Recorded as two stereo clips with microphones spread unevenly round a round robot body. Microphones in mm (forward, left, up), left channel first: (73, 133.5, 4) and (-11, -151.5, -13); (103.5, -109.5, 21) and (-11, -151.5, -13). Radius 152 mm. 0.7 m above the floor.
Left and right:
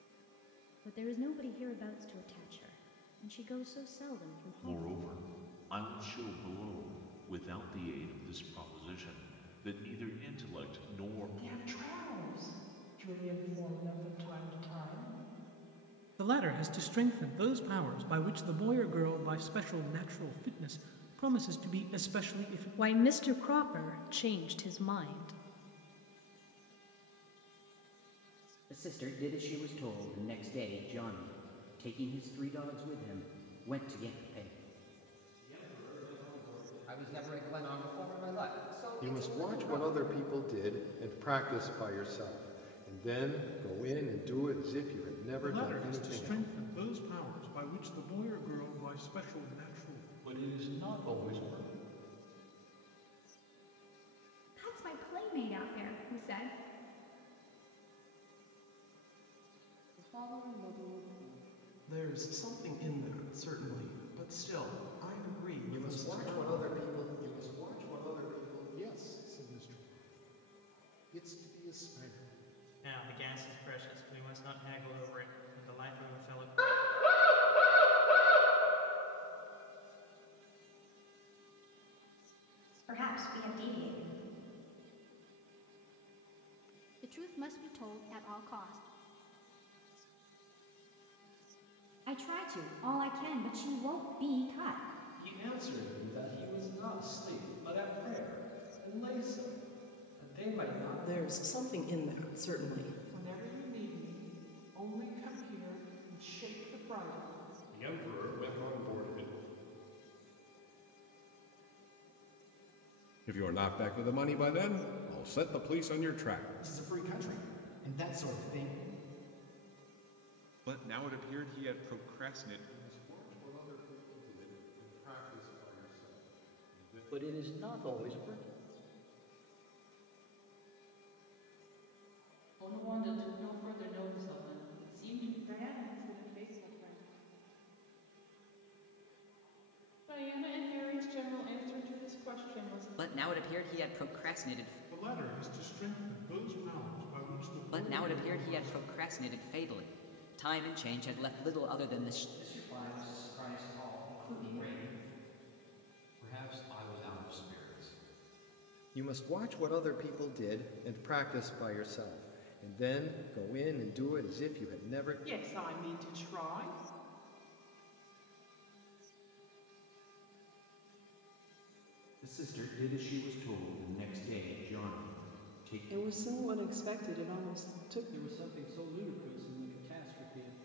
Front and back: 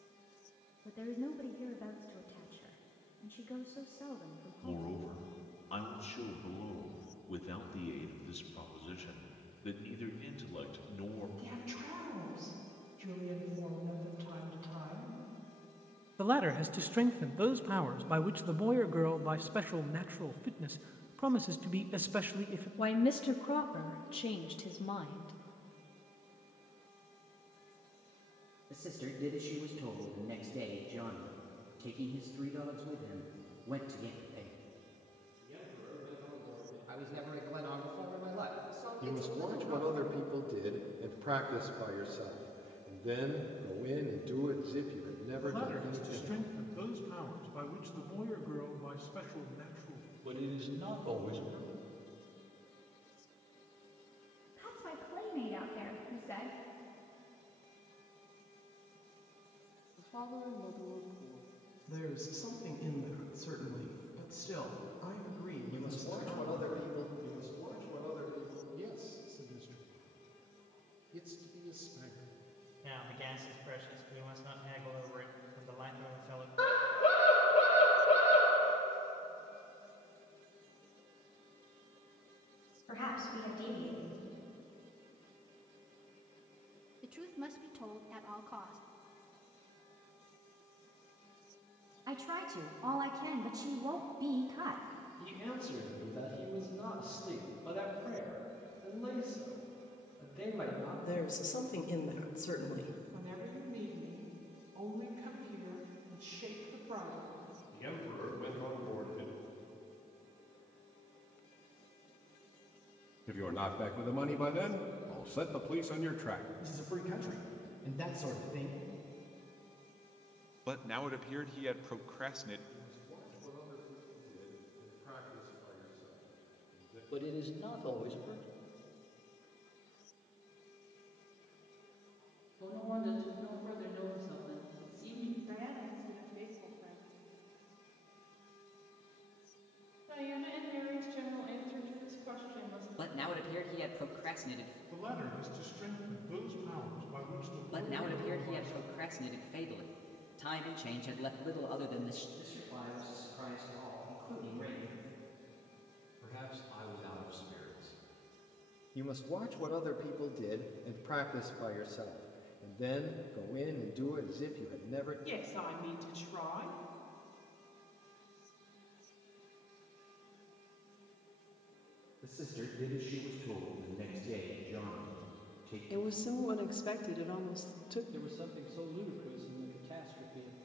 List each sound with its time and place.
0.8 s a woman speaking: 110° left, 0.5 m
4.6 s a man speaking: 15° right, 1.3 m
11.4 s a woman speaking: 160° left, 4 m
16.2 s a man speaking: 120° right, 0.6 m
22.8 s a woman speaking: 60° left, 0.5 m
28.7 s a man speaking: 160° left, 0.8 m
35.4 s a man speaking: 150° left, 6 m
36.9 s a man speaking: 160° left, 3 m
39.0 s a man speaking: 165° left, 1.2 m
45.4 s a man speaking: 105° left, 1.0 m
50.2 s a man speaking: 145° right, 2 m
54.6 s a woman speaking: 110° left, 0.9 m
60.0 s a woman speaking: 30° right, 1.3 m
61.9 s a woman speaking: 75° left, 2.5 m
65.7 s a man speaking: 25° left, 3.5 m
67.2 s a man speaking: 75° left, 5.5 m
68.7 s a man speaking: 155° left, 1.9 m
72.8 s a man speaking: 130° left, 1.6 m
76.6 s a scream: 15° left, 4 m
82.9 s a woman speaking: 60° left, 5 m
87.0 s a woman speaking: 170° left, 0.6 m
92.1 s a woman speaking: 170° right, 0.8 m
95.2 s a man speaking: 100° left, 4 m
101.0 s a woman speaking: 10° left, 1.5 m
103.1 s a woman speaking: 175° right, 3 m
107.7 s a man speaking: 65° left, 3.5 m
113.3 s a man speaking: 115° left, 0.6 m
116.6 s a man speaking: 105° left, 2 m
120.7 s a man speaking: 100° right, 0.7 m
122.7 s a man speaking: 95° left, 4 m
127.1 s a man speaking: 20° right, 1.6 m
132.6 s a woman speaking: 75° left, 6 m
135.5 s a woman speaking: 165° right, 1.8 m
140.1 s a woman speaking: 145° left, 2 m
143.0 s a man speaking: 65° left, 0.8 m
144.9 s a man speaking: 130° left, 2.5 m
147.7 s a man speaking: 60° left, 0.7 m
152.4 s a man speaking: 140° left, 4.5 m
156.2 s a man speaking: 75° left, 4.5 m
158.9 s a man speaking: 80° left, 0.6 m
165.2 s a woman speaking: 15° right, 1.9 m
172.2 s a man speaking: 110° left, 1.4 m
175.9 s a woman speaking: 35° right, 1.3 m
178.1 s a man speaking: 160° right, 1.2 m